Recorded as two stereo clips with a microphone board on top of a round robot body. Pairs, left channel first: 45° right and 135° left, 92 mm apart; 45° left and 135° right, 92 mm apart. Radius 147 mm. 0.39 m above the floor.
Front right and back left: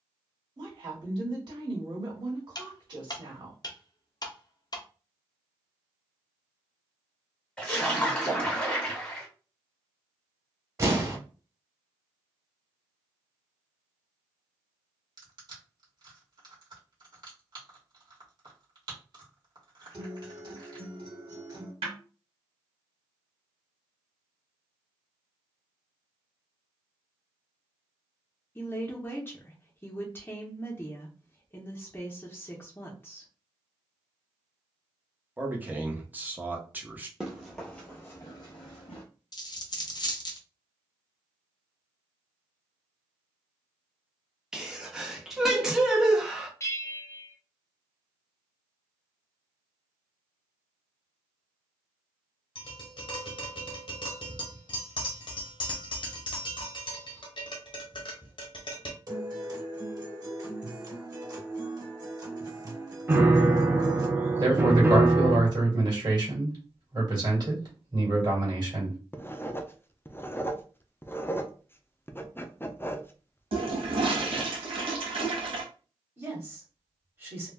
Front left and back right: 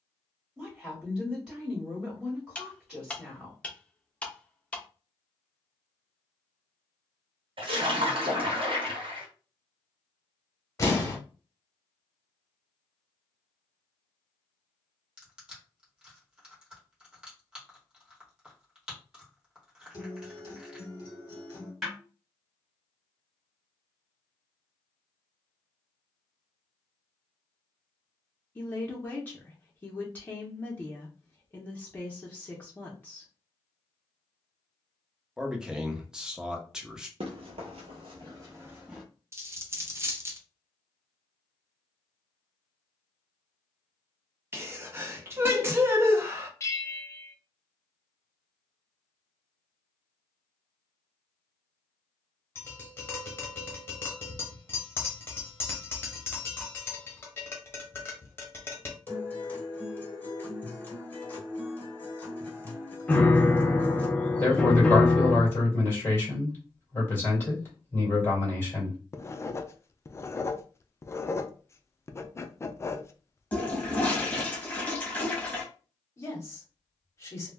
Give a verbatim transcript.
What happened in the dining room at one o'clock just now? He laid a wager he would tame Medea in the space of six months. Barbicane sought to restore. Clinton! Therefore, the Garfield Arthur administration represented Negro domination. Yes, she said.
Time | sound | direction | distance
0.6 | a woman speaking | 135° left | 1.9 m
2.5 | cutlery clinking | 25° right | 0.8 m
7.6 | a splash | 125° right | 1.0 m
10.8 | an explosion | 90° left | 2 m
15.2 | crushing | 145° left | 1.7 m
19.9 | a guitar | 90° left | 1.9 m
21.8 | a snare drum | 135° left | 1.8 m
28.6 | a woman speaking | 5° right | 0.9 m
35.4 | a man speaking | 155° left | 1.0 m
37.2 | running footsteps | 140° right | 0.9 m
39.3 | a dropped coin | 80° right | 0.8 m
44.5 | a sneeze | 145° right | 0.9 m
46.6 | a bell | straight ahead | 0.6 m
52.5 | tapping | 20° right | 0.9 m
59.1 | a guitar | 105° left | 2 m
63.1 | a piano | 105° left | 0.8 m
64.4 | a man speaking | 105° left | 1.9 m
69.1 | writing | 5° left | 0.5 m
73.5 | a toilet flushing | 120° left | 0.9 m
76.2 | a woman speaking | 85° left | 1.8 m